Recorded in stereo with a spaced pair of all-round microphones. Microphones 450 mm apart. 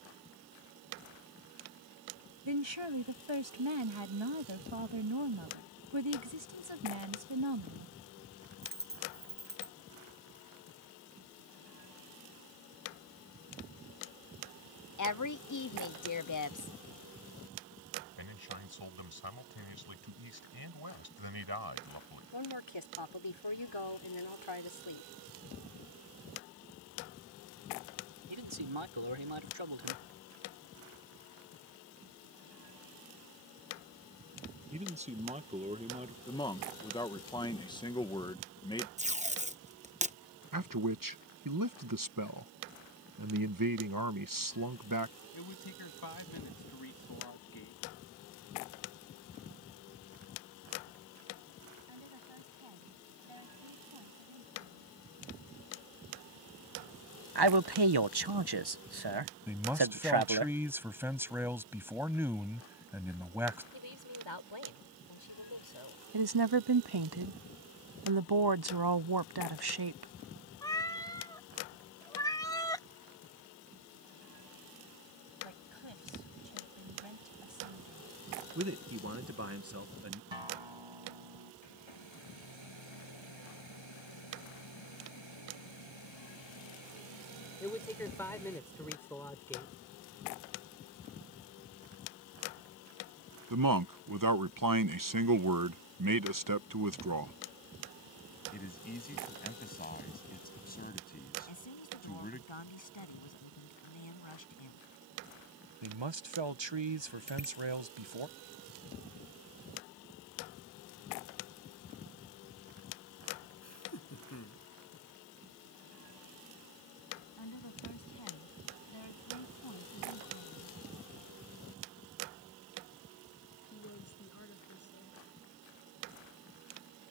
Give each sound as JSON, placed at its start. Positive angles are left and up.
{"t": 2.5, "sound": "a woman speaking", "side_deg": -75}
{"t": 8.6, "sound": "a dropped coin", "side_deg": -20}
{"t": 15.0, "sound": "a woman speaking", "side_deg": 45}
{"t": 18.2, "sound": "a man speaking", "side_deg": -55}
{"t": 22.3, "sound": "a woman speaking", "side_deg": 70}
{"t": 28.3, "sound": "a man speaking", "side_deg": -85}
{"t": 34.7, "sound": "a man speaking", "side_deg": -15}
{"t": 36.3, "sound": "a man speaking", "side_deg": 10}
{"t": 39.0, "sound": "tape being pulled", "side_deg": -15}
{"t": 40.5, "sound": "a man speaking", "side_deg": -45}
{"t": 45.3, "sound": "a man speaking", "side_deg": 50}
{"t": 51.9, "sound": "a woman speaking", "side_deg": -75}
{"t": 57.4, "sound": "a man speaking", "side_deg": -60}
{"t": 59.5, "sound": "a man speaking", "side_deg": -5}
{"t": 63.7, "sound": "a woman speaking", "side_deg": 80}
{"t": 66.1, "sound": "a woman speaking", "side_deg": -55}
{"t": 70.6, "sound": "a cat meowing", "side_deg": 10}
{"t": 75.4, "sound": "a woman speaking", "side_deg": -75}
{"t": 78.5, "sound": "a man speaking", "side_deg": -30}
{"t": 80.3, "sound": "a guitar", "side_deg": -75}
{"t": 81.6, "sound": "a hair dryer", "side_deg": 80}
{"t": 87.6, "sound": "a man speaking", "side_deg": 5}
{"t": 93.5, "sound": "a man speaking", "side_deg": -45}
{"t": 98.5, "sound": "a man speaking", "side_deg": 20}
{"t": 101.5, "sound": "a woman speaking", "side_deg": 80}
{"t": 105.8, "sound": "a man speaking", "side_deg": -75}
{"t": 107.3, "sound": "a bicycle bell", "side_deg": -20}
{"t": 113.6, "sound": "laughter", "side_deg": 35}
{"t": 117.4, "sound": "a woman speaking", "side_deg": 65}
{"t": 123.7, "sound": "a woman speaking", "side_deg": 30}